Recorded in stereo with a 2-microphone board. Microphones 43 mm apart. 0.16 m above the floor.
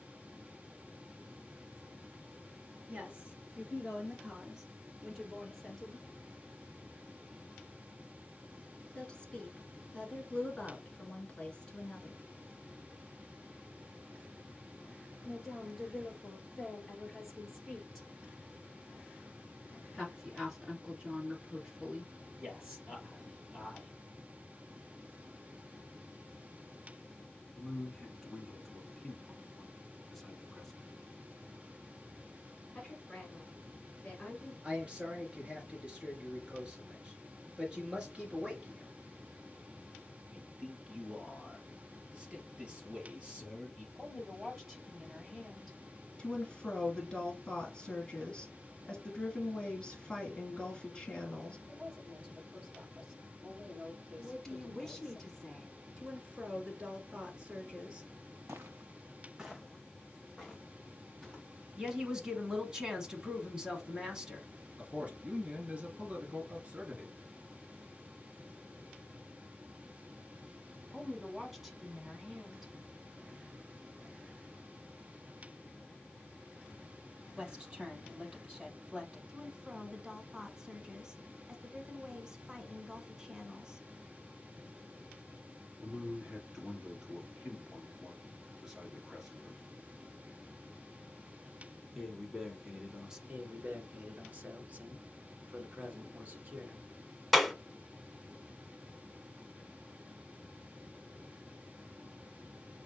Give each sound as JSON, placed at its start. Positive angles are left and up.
{"t": 2.9, "sound": "a woman speaking", "side_deg": -35, "distance_m": 2.0}
{"t": 8.9, "sound": "a woman speaking", "side_deg": 25, "distance_m": 1.9}
{"t": 15.2, "sound": "a woman speaking", "side_deg": 0, "distance_m": 2.5}
{"t": 19.9, "sound": "a woman speaking", "side_deg": -10, "distance_m": 2.0}
{"t": 22.4, "sound": "a man speaking", "side_deg": -10, "distance_m": 3.0}
{"t": 27.6, "sound": "a man speaking", "side_deg": 5, "distance_m": 1.1}
{"t": 32.7, "sound": "a woman speaking", "side_deg": 15, "distance_m": 1.9}
{"t": 34.6, "sound": "a man speaking", "side_deg": -20, "distance_m": 3.5}
{"t": 40.3, "sound": "a man speaking", "side_deg": -20, "distance_m": 4.0}
{"t": 44.0, "sound": "a woman speaking", "side_deg": 0, "distance_m": 4.0}
{"t": 46.2, "sound": "a woman speaking", "side_deg": 20, "distance_m": 2.5}
{"t": 51.7, "sound": "a woman speaking", "side_deg": -10, "distance_m": 4.5}
{"t": 54.2, "sound": "a woman speaking", "side_deg": 10, "distance_m": 1.7}
{"t": 56.0, "sound": "a woman speaking", "side_deg": -20, "distance_m": 2.5}
{"t": 58.5, "sound": "footsteps", "side_deg": -75, "distance_m": 0.6}
{"t": 61.8, "sound": "a woman speaking", "side_deg": -15, "distance_m": 1.2}
{"t": 64.8, "sound": "a man speaking", "side_deg": -30, "distance_m": 2.5}
{"t": 70.9, "sound": "a woman speaking", "side_deg": -5, "distance_m": 1.4}
{"t": 77.4, "sound": "a woman speaking", "side_deg": -15, "distance_m": 4.5}
{"t": 79.3, "sound": "a woman speaking", "side_deg": -15, "distance_m": 1.1}
{"t": 85.8, "sound": "a man speaking", "side_deg": -10, "distance_m": 2.5}
{"t": 92.0, "sound": "a man speaking", "side_deg": -15, "distance_m": 1.1}
{"t": 93.3, "sound": "a man speaking", "side_deg": -40, "distance_m": 1.5}
{"t": 97.3, "sound": "a clap", "side_deg": 0, "distance_m": 0.8}